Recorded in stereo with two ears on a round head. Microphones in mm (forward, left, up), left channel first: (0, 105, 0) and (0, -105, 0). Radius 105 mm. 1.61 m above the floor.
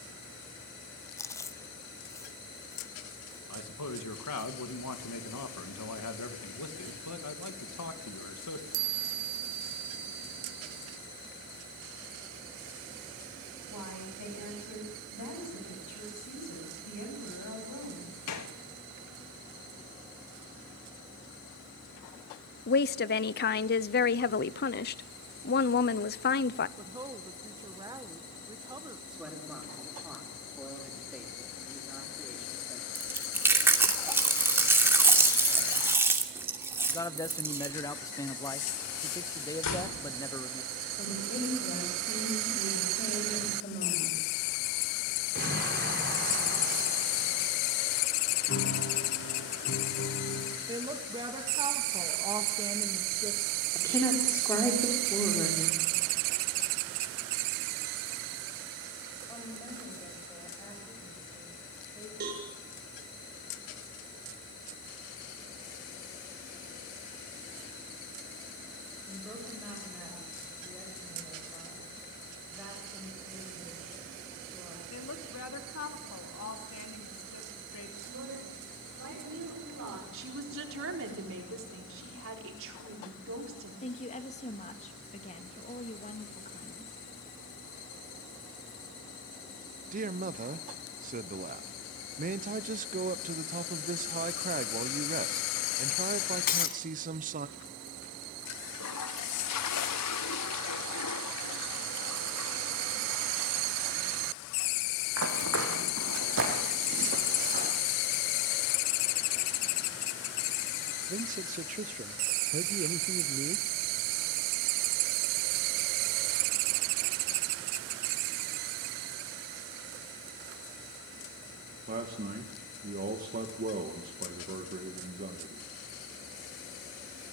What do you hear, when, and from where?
1.2 s chewing: 15° left (ahead or behind), 0.7 m
3.5 s a man speaking: 80° left, 2.0 m
8.7 s a chime: 70° right (ahead or behind), 0.8 m
13.7 s a woman speaking: 85° left, 8.5 m
18.3 s a gunshot: 80° left, 2 m
22.7 s a woman speaking: 45° left (ahead or behind), 0.7 m
26.8 s a woman speaking: 15° right (ahead or behind), 0.9 m
29.1 s a man speaking: centre (ahead or behind), 5 m
33.0 s chewing: 10° right (ahead or behind), 2.5 m
36.9 s a man speaking: 15° left (ahead or behind), 0.7 m
39.6 s a door slam: 80° left, 4 m
41.0 s a woman speaking: 35° left (ahead or behind), 8 m
45.3 s an explosion: 45° right (ahead or behind), 6 m
48.5 s a piano: 50° left (ahead or behind), 1.3 m
50.7 s a woman speaking: 20° right (ahead or behind), 1.9 m
53.8 s a woman speaking: 10° left (ahead or behind), 4 m
59.3 s a woman speaking: 15° left (ahead or behind), 7 m
62.2 s a cowbell: 45° right (ahead or behind), 7.5 m
69.0 s a woman speaking: 5° right (ahead or behind), 7 m
74.9 s a woman speaking: 65° left (ahead or behind), 2.5 m
78.0 s a woman speaking: 70° right (ahead or behind), 6 m
80.1 s a woman speaking: 60° right (ahead or behind), 4.5 m
83.8 s a woman speaking: 30° left (ahead or behind), 2.0 m
89.9 s a man speaking: 35° right (ahead or behind), 0.6 m
96.5 s breaking glass: 40° left (ahead or behind), 1.9 m
98.7 s a toilet flushing: 80° left, 1.0 m
105.2 s running footsteps: 65° right (ahead or behind), 4.5 m; by 107.7 s 35° right (ahead or behind), 3.5 m
111.1 s a man speaking: 35° right (ahead or behind), 0.6 m
121.9 s a man speaking: 40° right (ahead or behind), 1.8 m